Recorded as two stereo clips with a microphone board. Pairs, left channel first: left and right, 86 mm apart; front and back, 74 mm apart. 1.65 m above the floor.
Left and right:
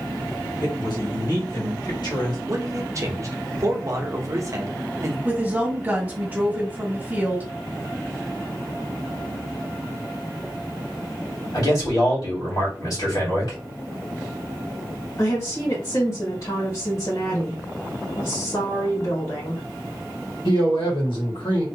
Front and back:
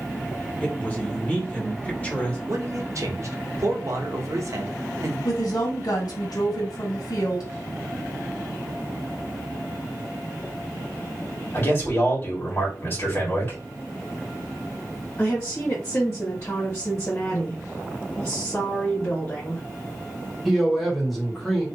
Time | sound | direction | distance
0.6 | a man speaking | 70° left | 1.9 m
2.5 | a man speaking | 140° right | 0.9 m
5.2 | a woman speaking | 20° right | 1.6 m
11.5 | a man speaking | 60° left | 1.8 m
15.2 | a woman speaking | 50° left | 1.6 m
20.4 | a man speaking | 90° left | 1.7 m